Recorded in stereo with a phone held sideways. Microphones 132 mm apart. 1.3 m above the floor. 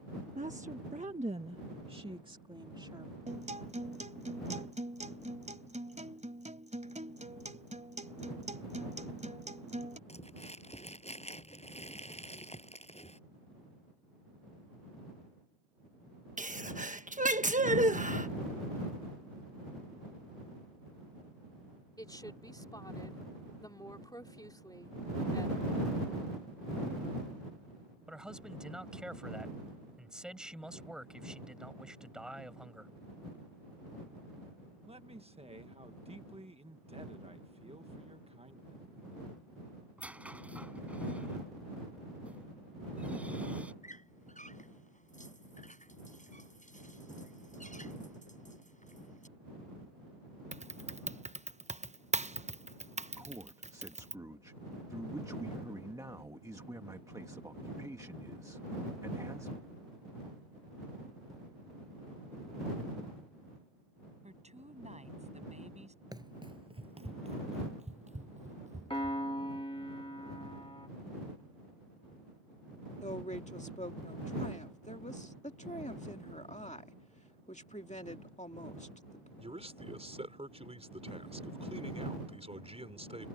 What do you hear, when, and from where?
0.3 s a woman speaking: 75° right (ahead or behind); by 3.2 s 35° right (ahead or behind)
3.3 s a guitar: 70° right (ahead or behind)
10.1 s crumpling: 55° left (ahead or behind)
16.4 s a sneeze: 90° right
22.0 s a woman speaking: 30° left (ahead or behind)
28.1 s a man speaking: 5° right (ahead or behind)
34.9 s a man speaking: 50° right (ahead or behind)
40.0 s a squeak: 10° right (ahead or behind)
43.8 s a squeak: 80° left
50.5 s typing on a keyboard: 65° right (ahead or behind)
53.2 s a man speaking: 25° right (ahead or behind)
64.2 s a woman speaking: 65° right (ahead or behind)
66.1 s running footsteps: 30° right (ahead or behind); by 69.2 s 70° right (ahead or behind)
68.9 s a piano: 40° left (ahead or behind)
73.0 s a woman speaking: 65° left (ahead or behind)
79.4 s a man speaking: 55° right (ahead or behind)